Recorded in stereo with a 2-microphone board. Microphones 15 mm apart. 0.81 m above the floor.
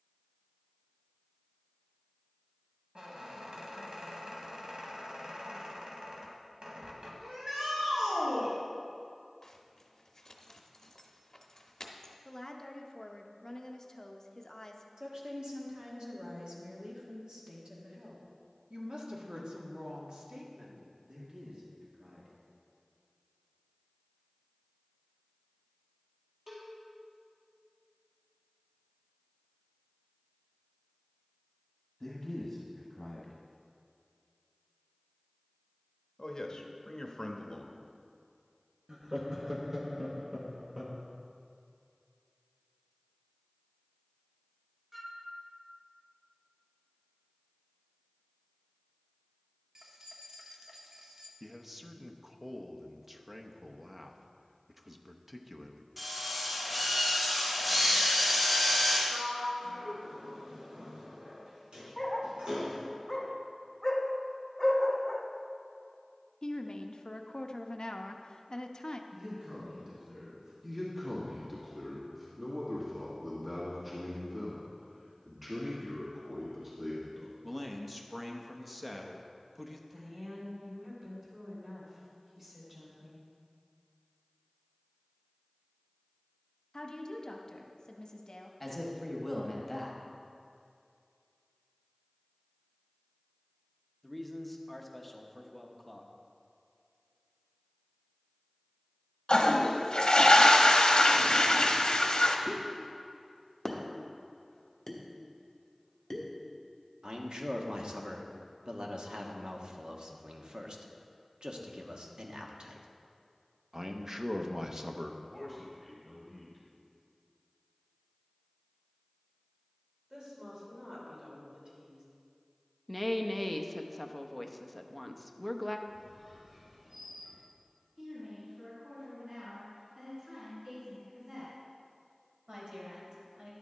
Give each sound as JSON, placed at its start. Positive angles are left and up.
{"t": 3.0, "sound": "a squeak", "side_deg": -45, "distance_m": 1.6}
{"t": 7.2, "sound": "a shout", "side_deg": -45, "distance_m": 2.0}
{"t": 9.4, "sound": "a zipper", "side_deg": 45, "distance_m": 0.8}
{"t": 12.2, "sound": "a woman speaking", "side_deg": 35, "distance_m": 0.7}
{"t": 15.0, "sound": "a woman speaking", "side_deg": -50, "distance_m": 1.9}
{"t": 18.7, "sound": "a woman speaking", "side_deg": -60, "distance_m": 1.7}
{"t": 21.1, "sound": "a man speaking", "side_deg": -55, "distance_m": 2.0}
{"t": 26.5, "sound": "a cowbell", "side_deg": -20, "distance_m": 3.5}
{"t": 32.0, "sound": "a man speaking", "side_deg": 30, "distance_m": 1.4}
{"t": 36.2, "sound": "a man speaking", "side_deg": 30, "distance_m": 1.0}
{"t": 38.9, "sound": "laughter", "side_deg": -40, "distance_m": 0.9}
{"t": 44.9, "sound": "a flute", "side_deg": -20, "distance_m": 1.1}
{"t": 49.8, "sound": "keys jangling", "side_deg": -30, "distance_m": 1.1}
{"t": 51.4, "sound": "a man speaking", "side_deg": -15, "distance_m": 0.7}
{"t": 56.0, "sound": "a drill", "side_deg": -5, "distance_m": 3.5}
{"t": 59.1, "sound": "a sliding door", "side_deg": -60, "distance_m": 3.5}
{"t": 62.0, "sound": "a dog barking", "side_deg": 10, "distance_m": 1.3}
{"t": 66.4, "sound": "a woman speaking", "side_deg": 55, "distance_m": 0.5}
{"t": 69.1, "sound": "a man speaking", "side_deg": -50, "distance_m": 3.0}
{"t": 70.6, "sound": "a man speaking", "side_deg": -20, "distance_m": 1.7}
{"t": 77.4, "sound": "a man speaking", "side_deg": -15, "distance_m": 0.9}
{"t": 79.9, "sound": "a woman speaking", "side_deg": -10, "distance_m": 3.0}
{"t": 86.7, "sound": "a woman speaking", "side_deg": 50, "distance_m": 1.0}
{"t": 88.6, "sound": "a man speaking", "side_deg": 20, "distance_m": 1.6}
{"t": 94.0, "sound": "a man speaking", "side_deg": 10, "distance_m": 0.9}
{"t": 99.3, "sound": "a toilet flushing", "side_deg": 60, "distance_m": 0.8}
{"t": 102.5, "sound": "a pop", "side_deg": 10, "distance_m": 1.1}
{"t": 107.0, "sound": "a man speaking", "side_deg": -60, "distance_m": 1.1}
{"t": 113.7, "sound": "a man speaking", "side_deg": -40, "distance_m": 0.7}
{"t": 115.2, "sound": "a man speaking", "side_deg": 5, "distance_m": 3.5}
{"t": 120.1, "sound": "a woman speaking", "side_deg": -60, "distance_m": 3.0}
{"t": 122.9, "sound": "a woman speaking", "side_deg": -10, "distance_m": 0.6}
{"t": 125.9, "sound": "a squeak", "side_deg": -10, "distance_m": 3.5}
{"t": 128.0, "sound": "a woman speaking", "side_deg": -50, "distance_m": 3.0}
{"t": 132.5, "sound": "a woman speaking", "side_deg": -55, "distance_m": 3.5}